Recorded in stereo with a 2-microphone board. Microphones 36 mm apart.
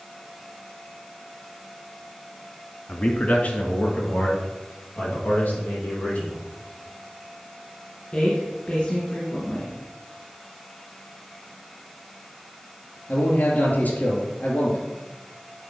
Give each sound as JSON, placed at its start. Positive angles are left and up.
{"t": 2.9, "sound": "a man speaking", "side_deg": 35, "distance_m": 1.6}
{"t": 8.1, "sound": "a woman speaking", "side_deg": 30, "distance_m": 2.5}
{"t": 13.1, "sound": "a man speaking", "side_deg": 60, "distance_m": 3.0}